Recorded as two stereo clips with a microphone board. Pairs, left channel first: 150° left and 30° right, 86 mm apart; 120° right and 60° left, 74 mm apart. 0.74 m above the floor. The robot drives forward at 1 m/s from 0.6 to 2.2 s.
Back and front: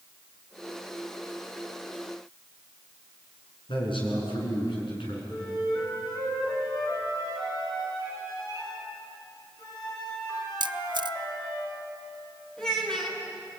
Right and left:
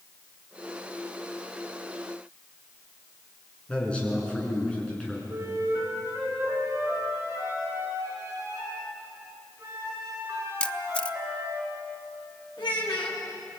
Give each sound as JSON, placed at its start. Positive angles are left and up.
{"t": 3.7, "sound": "a man speaking", "azimuth_deg": 165, "distance_m": 7.5}
{"t": 5.3, "sound": "a flute", "azimuth_deg": 115, "distance_m": 7.0}
{"t": 10.6, "sound": "a camera shutter", "azimuth_deg": -45, "distance_m": 0.6}
{"t": 12.6, "sound": "a child speaking", "azimuth_deg": -130, "distance_m": 5.0}